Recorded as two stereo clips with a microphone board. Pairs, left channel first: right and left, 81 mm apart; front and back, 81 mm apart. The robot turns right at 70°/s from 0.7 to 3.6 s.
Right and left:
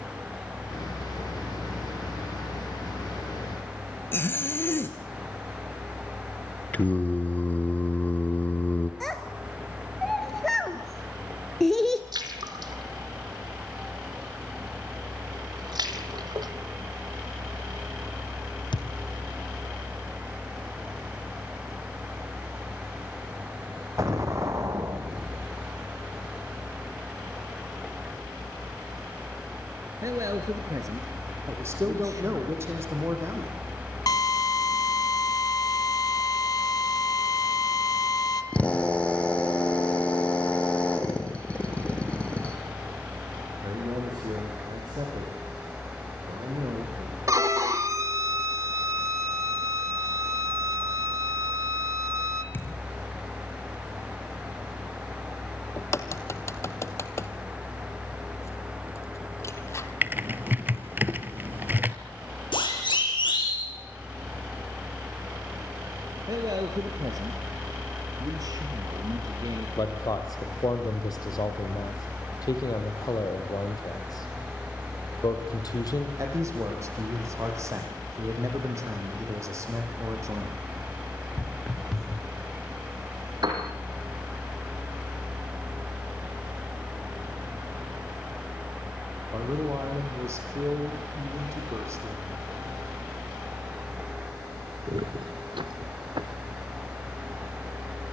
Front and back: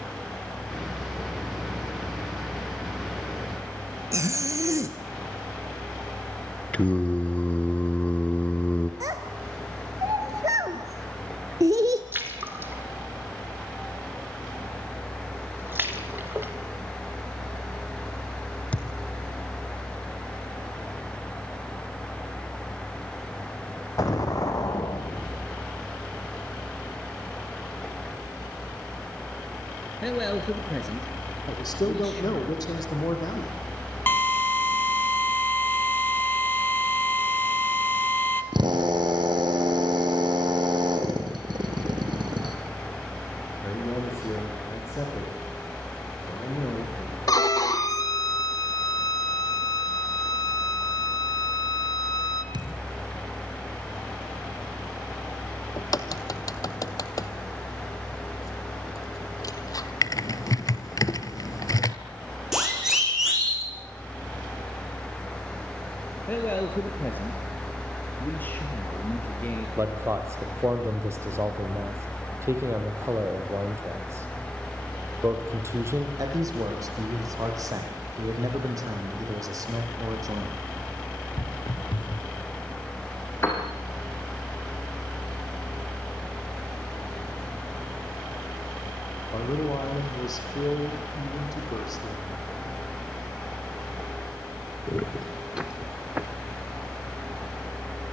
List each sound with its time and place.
4.1 s a zipper: 145° right, 1.6 m
6.7 s singing: 50° right, 1.4 m
9.0 s a child speaking: 175° right, 0.9 m
12.1 s a splash: 120° left, 2 m
18.7 s a thud: 75° right, 2.5 m
24.0 s an explosion: 40° left, 2.5 m
30.0 s a man speaking: 85° left, 2.0 m
31.5 s a man speaking: 30° left, 5.5 m
34.1 s a drill: 60° right, 1.8 m
38.5 s a drill: 165° right, 4.5 m
43.6 s a man speaking: 55° left, 9 m
47.3 s a violin: 40° left, 1.5 m
52.5 s a thud: 155° right, 4.5 m
55.8 s a crack: 35° right, 1.4 m
60.0 s typing on a keyboard: 30° left, 1.1 m
62.5 s a siren: 95° right, 6.5 m
66.3 s a man speaking: 60° left, 2.5 m
69.8 s a man speaking: 125° right, 4 m
76.2 s a man speaking: 140° left, 5.5 m
81.4 s footsteps: 5° right, 1.8 m
83.4 s a piano: 60° left, 7 m
89.3 s a man speaking: 35° left, 5 m
94.9 s footsteps: 60° left, 0.5 m; by 96.7 s 115° left, 2 m